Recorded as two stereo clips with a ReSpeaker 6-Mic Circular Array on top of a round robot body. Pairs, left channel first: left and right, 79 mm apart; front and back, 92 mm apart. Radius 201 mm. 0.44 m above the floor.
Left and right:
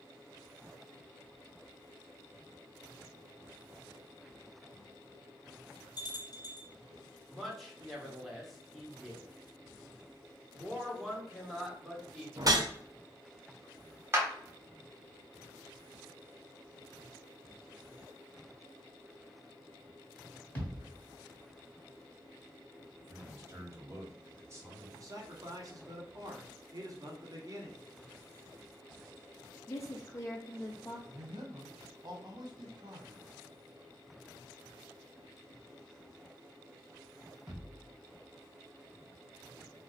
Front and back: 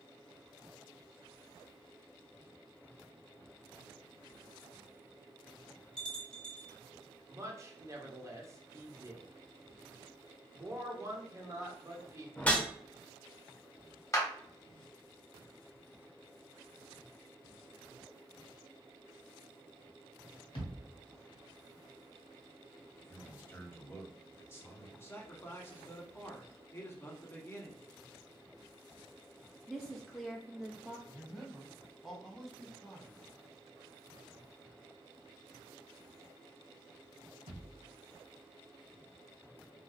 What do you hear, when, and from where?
6.0 s a bell: 80° left, 1.2 m
7.3 s a man speaking: straight behind, 1.2 m
12.4 s a whoosh: 70° right, 0.8 m
14.1 s a clap: 40° right, 1.4 m
20.6 s a thud: 20° left, 1.3 m
23.0 s a man speaking: 50° right, 1.4 m
25.0 s a man speaking: 55° right, 1.3 m
29.7 s a woman speaking: 90° left, 0.8 m
31.1 s a man speaking: 80° right, 1.1 m
37.5 s a thud: 160° right, 0.6 m